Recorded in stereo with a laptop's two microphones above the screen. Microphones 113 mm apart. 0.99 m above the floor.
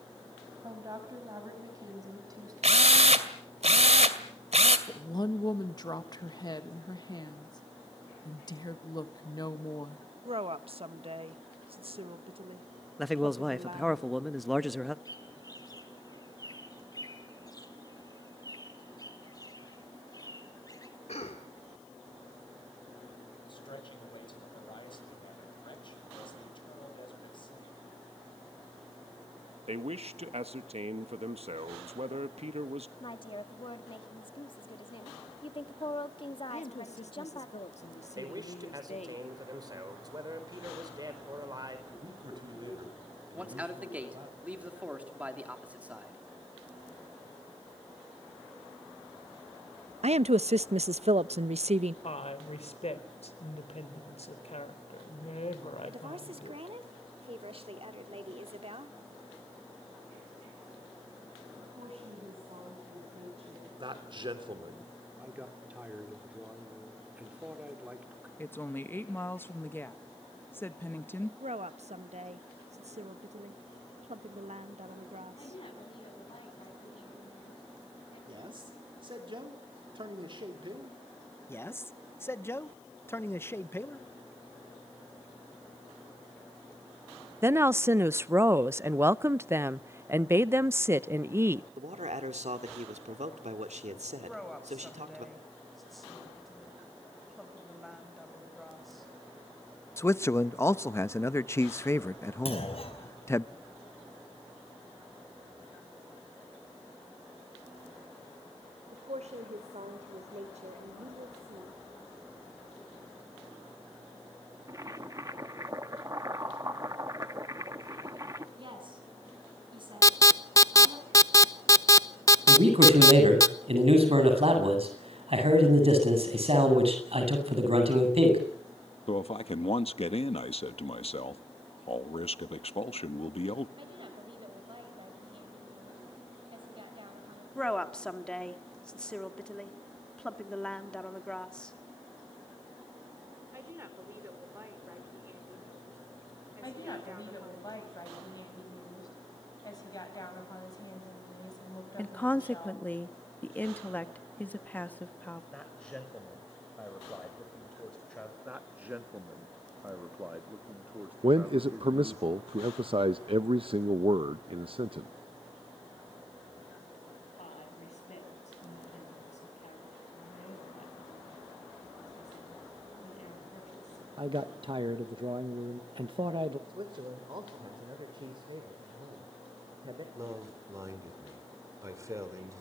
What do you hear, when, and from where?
0.6 s a woman speaking: 35° right (ahead or behind), 5 m; by 2.5 s 30° right (ahead or behind), 7 m
2.6 s a drill: 70° right (ahead or behind), 2 m
4.9 s a woman speaking: 35° left (ahead or behind), 1.3 m
10.2 s a woman speaking: 55° right (ahead or behind), 1.4 m
13.0 s a man speaking: centre (ahead or behind), 0.9 m
15.1 s a bird: 35° left (ahead or behind), 1.7 m
21.1 s a cough: 65° left (ahead or behind), 2.5 m
23.5 s a man speaking: 45° left (ahead or behind), 7.5 m
29.7 s a man speaking: 65° right (ahead or behind), 1.2 m
33.0 s a woman speaking: 45° left (ahead or behind), 2.0 m
36.5 s a woman speaking: 80° left, 1.4 m
38.2 s a man speaking: 35° right (ahead or behind), 4.5 m
41.9 s a man speaking: 40° right (ahead or behind), 7 m
43.3 s a man speaking: 15° right (ahead or behind), 3 m
50.0 s a woman speaking: 70° right (ahead or behind), 0.6 m
52.0 s a woman speaking: 65° left (ahead or behind), 3.5 m
55.9 s a woman speaking: 55° right (ahead or behind), 2.0 m
61.6 s a woman speaking: 60° right (ahead or behind), 7 m
63.8 s a man speaking: 45° right (ahead or behind), 3 m
65.2 s a man speaking: 10° right (ahead or behind), 3.5 m
68.4 s a woman speaking: 20° left (ahead or behind), 1.2 m
71.4 s a woman speaking: 80° right, 0.9 m
75.4 s a woman speaking: 55° left (ahead or behind), 9.5 m
78.3 s a man speaking: 45° right (ahead or behind), 3 m
81.5 s a man speaking: 20° left (ahead or behind), 0.8 m
87.4 s a woman speaking: 20° right (ahead or behind), 0.5 m
91.8 s a man speaking: 85° right, 2.5 m
94.2 s a woman speaking: centre (ahead or behind), 6 m
100.0 s a man speaking: 25° left (ahead or behind), 0.8 m
102.5 s a clunk: 60° left (ahead or behind), 5 m
108.9 s a woman speaking: 80° right, 3 m
114.7 s boiling: 30° right (ahead or behind), 1.0 m
118.6 s a woman speaking: 45° right (ahead or behind), 9.5 m
120.0 s an alarm: 30° left (ahead or behind), 0.8 m
122.5 s a man speaking: 60° right (ahead or behind), 8.5 m
129.1 s a man speaking: 60° left (ahead or behind), 1.5 m
133.8 s a woman speaking: 50° right (ahead or behind), 4.5 m
137.6 s a woman speaking: 5° left (ahead or behind), 1.8 m
143.5 s a woman speaking: 25° right (ahead or behind), 4 m
146.6 s a woman speaking: 35° left (ahead or behind), 6.5 m
152.0 s a woman speaking: 15° left (ahead or behind), 1.3 m
155.5 s a man speaking: 10° left (ahead or behind), 4 m
158.4 s a man speaking: 15° right (ahead or behind), 1.3 m
161.2 s a man speaking: 55° right (ahead or behind), 0.5 m
167.4 s a woman speaking: 85° left, 8.5 m
174.2 s a man speaking: 45° right (ahead or behind), 1.2 m
176.7 s a man speaking: 45° right (ahead or behind), 3.5 m
180.2 s a man speaking: 25° right (ahead or behind), 4 m